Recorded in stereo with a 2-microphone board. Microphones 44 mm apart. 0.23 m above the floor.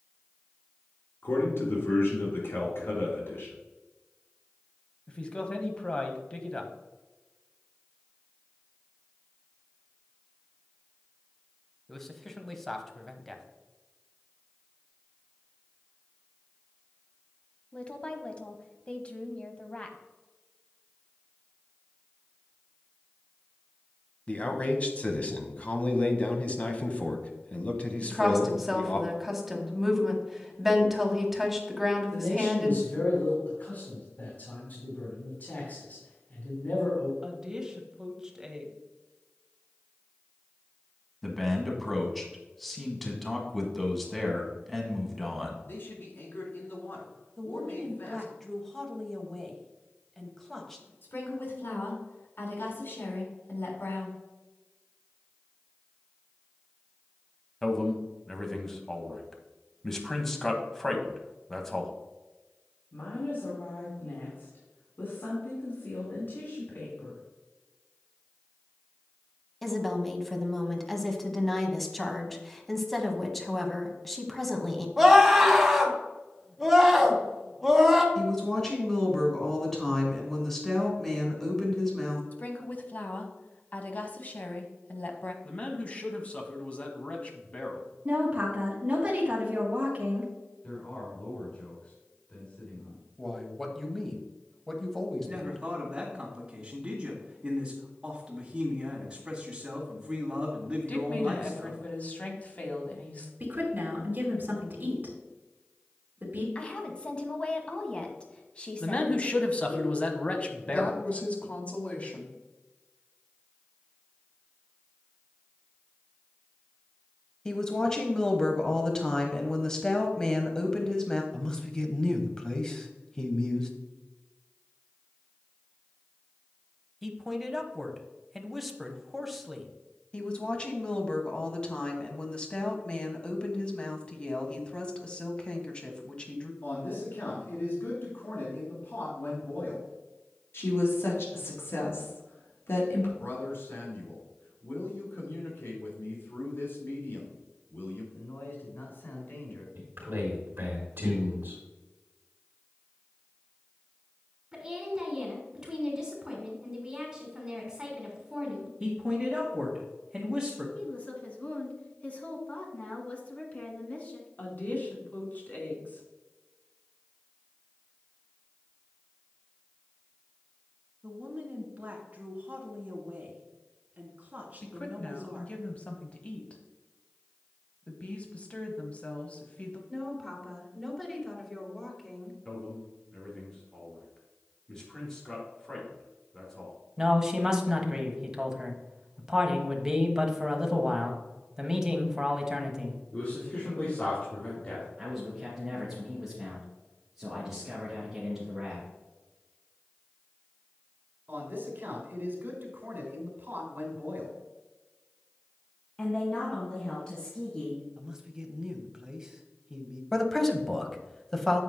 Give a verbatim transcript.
According to the version of the Calcutta edition. If he's got any pride, pick it up. It was sufficiently soft to prevent death. Little by little, they drew near the rat. The outraged citizen calmly laid down his knife and fork and looked at his he crossed himself with an accustomed movement, bent till he touched the ground with his hand. The nation was very little accustomed at that time to the burden of taxes, and had never owed a dish of poached egg. The band approached, seemed to talk with those there, and moved on. They should be anchored in the water. The woman in black drew haughtily away and clutched. Sprinkle with flour, add a glass of sherry, and let brown. Tell them everything's all right. Miss Prince got frightened, that's all. Miners arrived next with something concealed in tissue paper. Isabel made for the moment as if to deny this charge, instead of which, however, she presently... Ah! Ah! Ah! He was watching Milburgh all the time, and when the stout man opened his mouth... Sprinkle with flour, add a glass of sherry, and let bread... The man who should have suffered was that wretch Beryl. No, Papa, nobody thought of your walking. There are lower jokes than sitting on. Why, what you mean? What you've always never thought of that complication, did you? In this off to Bohemia and express yourself and free love and live Dick your own life. Dick made an effort, but his strength failed, and he's... Be quick now and give him something to eat. The beat... I haven't sent him away at all yet, she said. The man who should have suffered was that wretch Beryl. That was his consolation. He was watching Milburgh all the time, and when the stout man opened his mouth... I must be getting near the place, he mused. He pointed upward and whispered hoarsely. He was watching Milburgh all the time, and when the stout man opened his mouth to yell, he thrust a silk handkerchief which he drew. On this account, it is good to cornet in the pot when boiled. She was such a success that... Imp Brother Samuel, will you communicate with me through this medium? Will you? The noise did not sound dangerous. It played bad tunes. But Anne and Diana, between their disappointment and the reaction from their excitement of the forenoon... He pointed upward and whispered. Heedless of his wound, his whole thought now was to repair the mischief. A dish of poached eggs. The woman in black drew haughtily away and clutched the noble's now arm. Give them something to eat. The bees bestirred themselves to feed the... No, Papa, nobody thought of your walking. Tell them everything's all right. Miss Prince got frightened, that's all. No, she must not grieve, he told her. The parting would be but for a little while, the meeting for all eternity. It was sufficiently soft to prevent death. I was with Captain Everett when he was found, so I discovered how to get into the raft. On this account, it is good to cornet in the pot when boiled. And they not only held Tuskegee... I must be getting near the place, he'd be... For the present book, the file...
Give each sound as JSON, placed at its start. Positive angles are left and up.
{"t": 1.2, "sound": "a man speaking", "side_deg": 65, "distance_m": 3.5}
{"t": 5.1, "sound": "a man speaking", "side_deg": 25, "distance_m": 1.1}
{"t": 11.9, "sound": "a man speaking", "side_deg": 5, "distance_m": 1.0}
{"t": 17.7, "sound": "a woman speaking", "side_deg": 25, "distance_m": 1.1}
{"t": 24.3, "sound": "a man speaking", "side_deg": 35, "distance_m": 1.3}
{"t": 28.0, "sound": "a woman speaking", "side_deg": -5, "distance_m": 1.7}
{"t": 32.1, "sound": "a man speaking", "side_deg": 45, "distance_m": 2.5}
{"t": 37.2, "sound": "a woman speaking", "side_deg": -15, "distance_m": 1.1}
{"t": 41.2, "sound": "a man speaking", "side_deg": 0, "distance_m": 1.7}
{"t": 45.7, "sound": "a man speaking", "side_deg": 60, "distance_m": 3.0}
{"t": 47.4, "sound": "a woman speaking", "side_deg": 5, "distance_m": 1.3}
{"t": 51.0, "sound": "a woman speaking", "side_deg": 60, "distance_m": 3.0}
{"t": 57.6, "sound": "a man speaking", "side_deg": 10, "distance_m": 1.3}
{"t": 62.9, "sound": "a woman speaking", "side_deg": 55, "distance_m": 2.5}
{"t": 69.6, "sound": "a woman speaking", "side_deg": 5, "distance_m": 1.4}
{"t": 75.0, "sound": "a scream", "side_deg": -5, "distance_m": 1.7}
{"t": 78.2, "sound": "a woman speaking", "side_deg": 5, "distance_m": 3.0}
{"t": 82.3, "sound": "a woman speaking", "side_deg": 40, "distance_m": 1.3}
{"t": 85.4, "sound": "a man speaking", "side_deg": 30, "distance_m": 1.5}
{"t": 88.0, "sound": "a woman speaking", "side_deg": -35, "distance_m": 1.7}
{"t": 90.6, "sound": "a man speaking", "side_deg": 25, "distance_m": 3.0}
{"t": 93.2, "sound": "a man speaking", "side_deg": 5, "distance_m": 1.3}
{"t": 95.3, "sound": "a man speaking", "side_deg": -15, "distance_m": 1.9}
{"t": 100.9, "sound": "a woman speaking", "side_deg": 35, "distance_m": 1.9}
{"t": 103.4, "sound": "a woman speaking", "side_deg": -50, "distance_m": 2.5}
{"t": 106.5, "sound": "a woman speaking", "side_deg": 30, "distance_m": 1.5}
{"t": 108.8, "sound": "a man speaking", "side_deg": 30, "distance_m": 1.2}
{"t": 110.7, "sound": "a woman speaking", "side_deg": 35, "distance_m": 2.0}
{"t": 117.5, "sound": "a woman speaking", "side_deg": 15, "distance_m": 1.0}
{"t": 121.3, "sound": "a man speaking", "side_deg": 15, "distance_m": 1.1}
{"t": 127.0, "sound": "a man speaking", "side_deg": -5, "distance_m": 1.0}
{"t": 130.1, "sound": "a woman speaking", "side_deg": 25, "distance_m": 1.5}
{"t": 136.6, "sound": "a man speaking", "side_deg": 55, "distance_m": 2.5}
{"t": 140.5, "sound": "a woman speaking", "side_deg": 75, "distance_m": 3.5}
{"t": 143.2, "sound": "a man speaking", "side_deg": 60, "distance_m": 3.5}
{"t": 148.1, "sound": "a man speaking", "side_deg": 55, "distance_m": 3.0}
{"t": 149.8, "sound": "a man speaking", "side_deg": -50, "distance_m": 3.5}
{"t": 154.5, "sound": "a woman speaking", "side_deg": -20, "distance_m": 3.0}
{"t": 158.8, "sound": "a man speaking", "side_deg": -5, "distance_m": 1.9}
{"t": 160.8, "sound": "a woman speaking", "side_deg": 35, "distance_m": 2.0}
{"t": 164.4, "sound": "a woman speaking", "side_deg": 45, "distance_m": 2.5}
{"t": 171.0, "sound": "a woman speaking", "side_deg": -40, "distance_m": 2.5}
{"t": 174.6, "sound": "a woman speaking", "side_deg": 30, "distance_m": 1.1}
{"t": 179.9, "sound": "a woman speaking", "side_deg": 10, "distance_m": 3.5}
{"t": 182.4, "sound": "a man speaking", "side_deg": 15, "distance_m": 3.5}
{"t": 187.0, "sound": "a man speaking", "side_deg": -15, "distance_m": 1.3}
{"t": 193.1, "sound": "a man speaking", "side_deg": 30, "distance_m": 3.0}
{"t": 195.0, "sound": "a man speaking", "side_deg": -5, "distance_m": 3.0}
{"t": 201.3, "sound": "a man speaking", "side_deg": -55, "distance_m": 3.0}
{"t": 206.0, "sound": "a woman speaking", "side_deg": 25, "distance_m": 2.0}
{"t": 208.0, "sound": "a man speaking", "side_deg": -15, "distance_m": 1.1}
{"t": 210.1, "sound": "a man speaking", "side_deg": 5, "distance_m": 1.1}